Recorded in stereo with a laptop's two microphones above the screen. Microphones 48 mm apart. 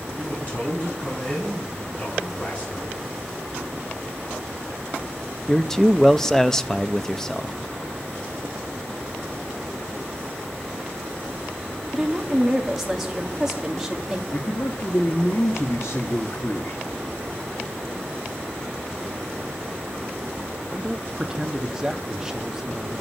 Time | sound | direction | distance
0.1 | a man speaking | 30° left (ahead or behind) | 10 m
5.5 | a man speaking | 10° left (ahead or behind) | 0.7 m
11.9 | a woman speaking | 5° right (ahead or behind) | 2 m
14.3 | a man speaking | 70° left (ahead or behind) | 1.8 m
20.7 | a man speaking | 10° right (ahead or behind) | 1.4 m